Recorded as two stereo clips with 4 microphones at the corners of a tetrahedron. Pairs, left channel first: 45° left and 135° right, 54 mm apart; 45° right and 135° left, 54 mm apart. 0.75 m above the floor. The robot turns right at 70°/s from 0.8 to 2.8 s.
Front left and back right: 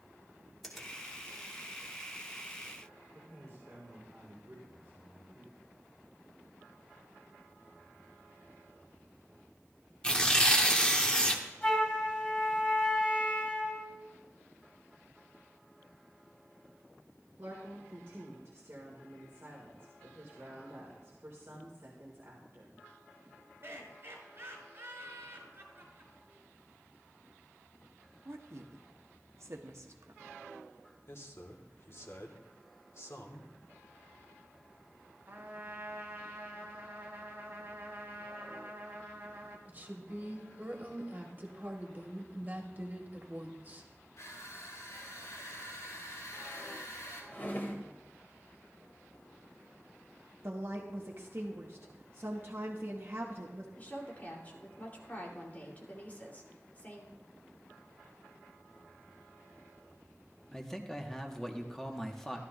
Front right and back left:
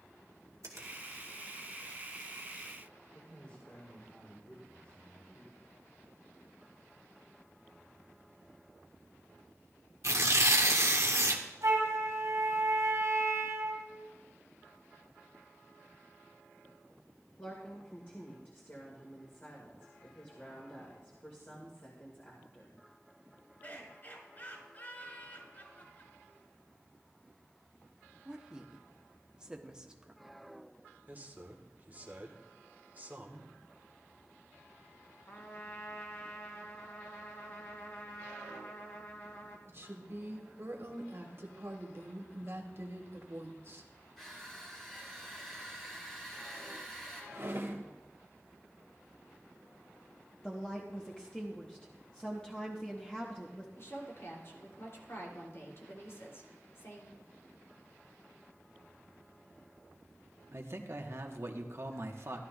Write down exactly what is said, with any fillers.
Larkin continued to stare at him in silence, with his round eyes, for some seconds after. What you? Said Missus Brown. Yes, sir, he said. Some. It should be her own act that parted them, and that did it at once. The light was extinguished. Sometimes the inhabitant was... He showed the patch with much pride one day to the nieces, saying, I think I have what you call my thought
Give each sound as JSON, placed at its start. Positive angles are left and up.
{"t": 0.6, "sound": "a finger snap", "azimuth_deg": 135, "distance_m": 2.0}
{"t": 3.1, "sound": "a man speaking", "azimuth_deg": -85, "distance_m": 4.0}
{"t": 10.0, "sound": "tearing paper", "azimuth_deg": 120, "distance_m": 1.2}
{"t": 11.6, "sound": "a flute", "azimuth_deg": 115, "distance_m": 2.0}
{"t": 17.4, "sound": "a woman speaking", "azimuth_deg": -95, "distance_m": 2.0}
{"t": 23.6, "sound": "laughter", "azimuth_deg": -95, "distance_m": 4.5}
{"t": 28.2, "sound": "a woman speaking", "azimuth_deg": -150, "distance_m": 1.1}
{"t": 31.1, "sound": "a man speaking", "azimuth_deg": 80, "distance_m": 1.7}
{"t": 35.3, "sound": "a trumpet", "azimuth_deg": -85, "distance_m": 2.0}
{"t": 39.7, "sound": "a woman speaking", "azimuth_deg": 175, "distance_m": 1.6}
{"t": 44.2, "sound": "crushing", "azimuth_deg": 35, "distance_m": 3.5}
{"t": 47.3, "sound": "a drawer", "azimuth_deg": 100, "distance_m": 1.8}
{"t": 50.4, "sound": "a woman speaking", "azimuth_deg": -110, "distance_m": 1.0}
{"t": 53.8, "sound": "a woman speaking", "azimuth_deg": -10, "distance_m": 3.0}
{"t": 60.5, "sound": "a man speaking", "azimuth_deg": 125, "distance_m": 1.3}